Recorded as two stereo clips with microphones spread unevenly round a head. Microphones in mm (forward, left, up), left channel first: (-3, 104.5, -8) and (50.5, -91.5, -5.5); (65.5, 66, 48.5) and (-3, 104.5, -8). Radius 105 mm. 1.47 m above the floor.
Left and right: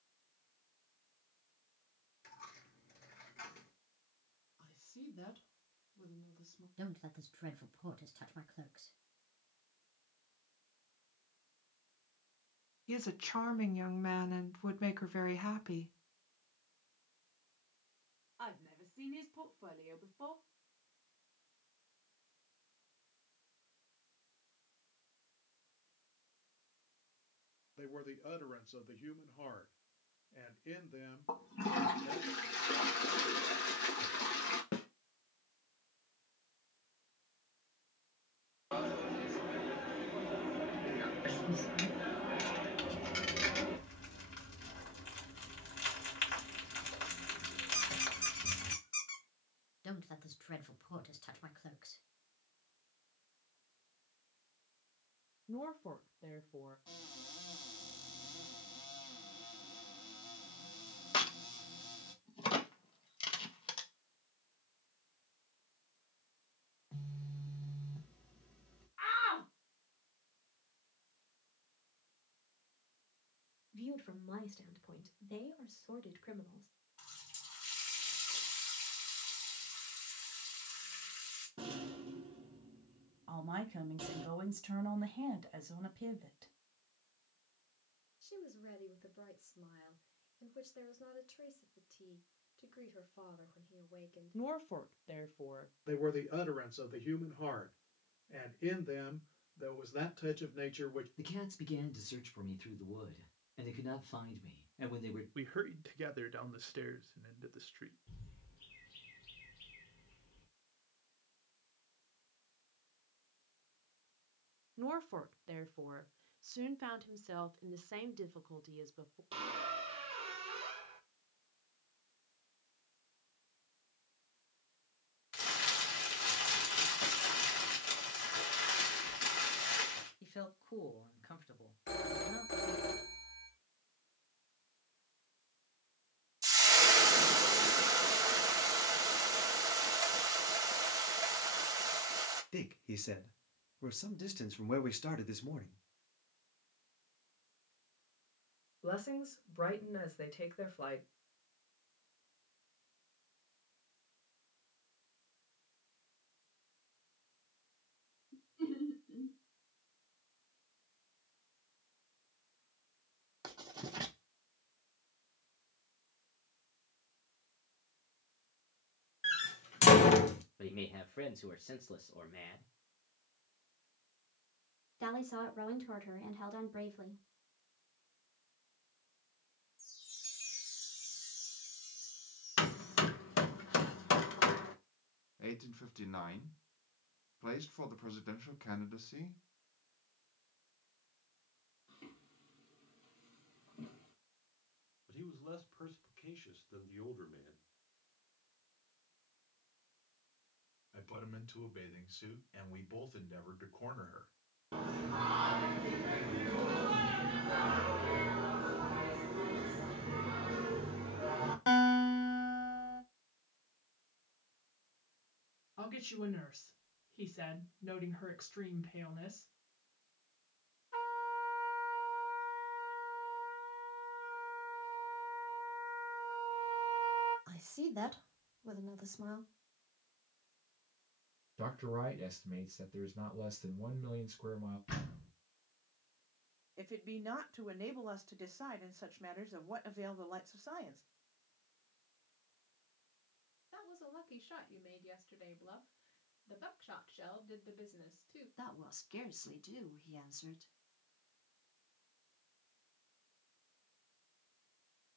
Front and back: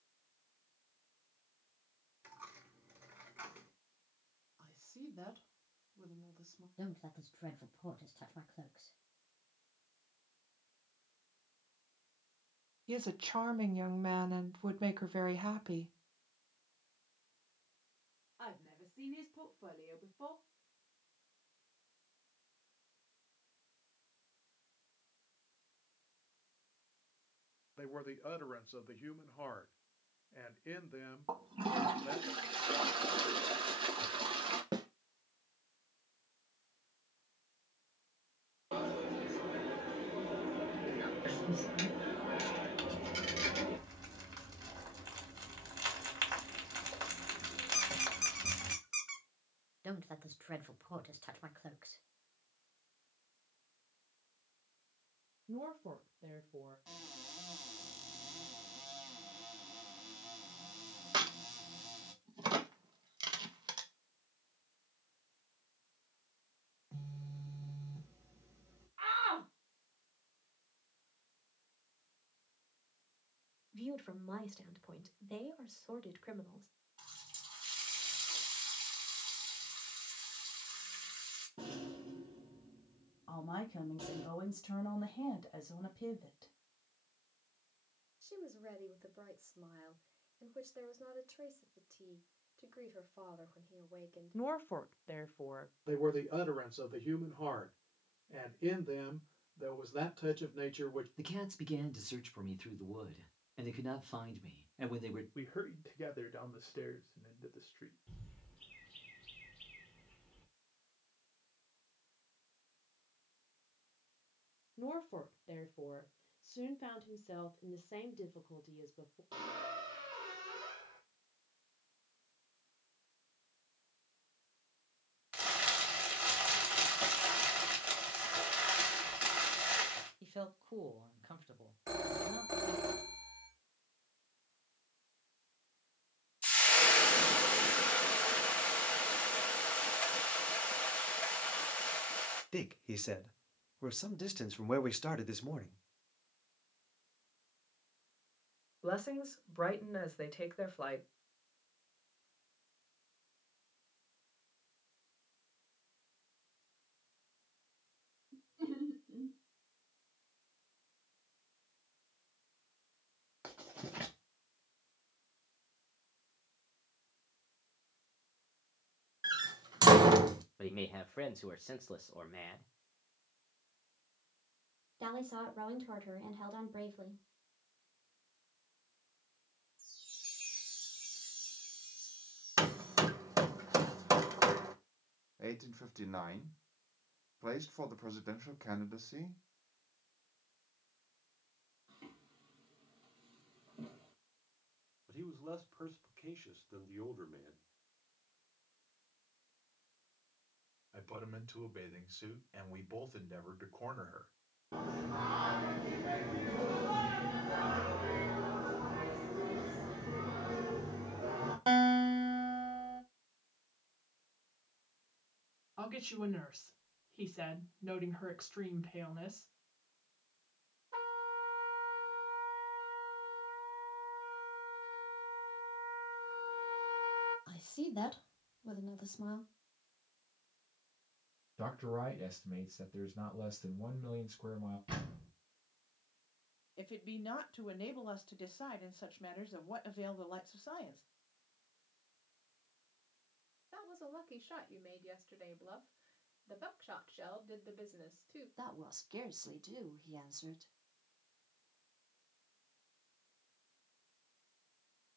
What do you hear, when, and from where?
2.2 s a dropped coin: 70° left, 2 m
4.6 s a woman speaking: 85° left, 1.5 m
6.8 s a woman speaking: 95° right, 0.8 m
12.9 s a woman speaking: 125° left, 0.8 m
18.4 s a woman speaking: 145° right, 0.9 m
27.8 s a man speaking: 55° left, 0.8 m
31.3 s a toilet flushing: 115° left, 0.9 m
34.7 s a snare drum: 130° left, 0.6 m
38.7 s a dropped coin: 170° right, 1.1 m
42.8 s crumpling: 90° left, 2 m
47.7 s a squeak: 45° left, 1.2 m
49.8 s a woman speaking: 90° left, 1.1 m
55.5 s a woman speaking: 175° left, 0.6 m
56.9 s a cupboard door: 45° left, 1.5 m
61.1 s a crack: 95° left, 0.7 m
66.9 s a phone buzzing: 30° left, 1.1 m
69.0 s a shout: 145° left, 0.7 m
73.7 s a woman speaking: 65° left, 1.4 m
77.0 s a running tap: 120° left, 1.9 m
81.6 s a rattle: 130° right, 0.6 m
83.3 s a woman speaking: 15° right, 1.2 m
88.2 s a woman speaking: 90° left, 1.7 m
94.3 s a woman speaking: 50° left, 0.5 m
95.9 s a man speaking: 140° left, 1.5 m
101.2 s a man speaking: 65° left, 1.2 m
105.3 s a man speaking: 60° right, 0.5 m
108.1 s a bird: 60° left, 1.2 m
114.8 s a woman speaking: 60° right, 0.5 m
119.3 s a squeak: 120° right, 0.6 m
125.3 s crumpling: 75° left, 1.9 m
130.2 s a man speaking: 150° left, 0.9 m
131.9 s a phone ringing: 85° left, 1.5 m
136.4 s frying: 5° right, 0.6 m
142.5 s a man speaking: 65° left, 0.9 m
148.8 s a woman speaking: 55° left, 1.3 m
158.3 s laughter: 100° left, 2.0 m
163.4 s writing: 50° right, 0.7 m
169.2 s a door slam: 85° left, 0.7 m
170.6 s a man speaking: 60° left, 0.6 m
175.0 s a woman speaking: 135° left, 1.7 m
179.8 s a chime: 135° left, 2.5 m
182.6 s hammering: 90° left, 0.8 m
185.4 s a man speaking: 110° left, 1.1 m
191.9 s footsteps: 75° left, 1.5 m; by 194.1 s 130° left, 1.9 m
195.1 s a man speaking: 90° left, 1.7 m
200.9 s a man speaking: 90° left, 1.8 m
204.7 s singing: 115° right, 0.8 m
211.7 s a guitar: 115° left, 1.8 m
215.8 s a woman speaking: 70° left, 2.0 m
220.9 s a trumpet: 130° left, 1.8 m
227.5 s a woman speaking: straight ahead, 1.1 m
231.6 s a man speaking: 135° right, 1.2 m
234.9 s a door slam: 135° left, 2 m
236.8 s a woman speaking: straight ahead, 0.8 m
243.7 s a woman speaking: 90° left, 1.5 m
248.6 s a woman speaking: 100° left, 1.0 m